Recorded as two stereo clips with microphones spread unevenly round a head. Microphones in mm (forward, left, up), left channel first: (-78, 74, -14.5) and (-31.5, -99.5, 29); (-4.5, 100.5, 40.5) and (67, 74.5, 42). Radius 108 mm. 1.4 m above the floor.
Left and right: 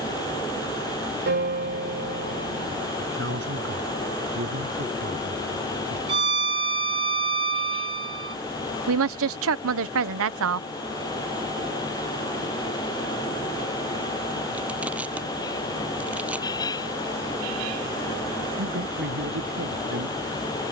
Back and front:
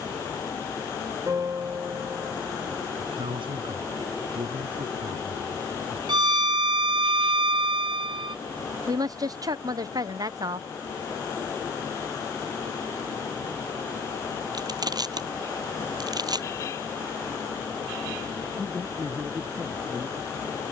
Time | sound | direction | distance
1.3 | a piano | 95° right | ?
3.0 | a man speaking | 35° right | ?
6.1 | a violin | 10° right | ?
8.9 | a woman speaking | 65° right | ?
14.5 | crushing | 5° left | ?
18.6 | a man speaking | 100° right | ?